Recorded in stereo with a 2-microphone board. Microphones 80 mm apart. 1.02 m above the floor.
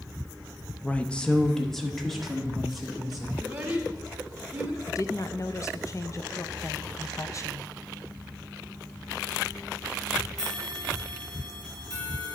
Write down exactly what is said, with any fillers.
Right, so did Sir Tristram consider his did not notice a change of look and complexion.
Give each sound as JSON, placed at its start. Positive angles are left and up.
{"t": 0.8, "sound": "a woman speaking", "side_deg": 20, "distance_m": 0.6}
{"t": 3.4, "sound": "a child speaking", "side_deg": -10, "distance_m": 1.7}
{"t": 4.9, "sound": "a woman speaking", "side_deg": 40, "distance_m": 0.6}
{"t": 10.4, "sound": "a bell", "side_deg": 10, "distance_m": 3.5}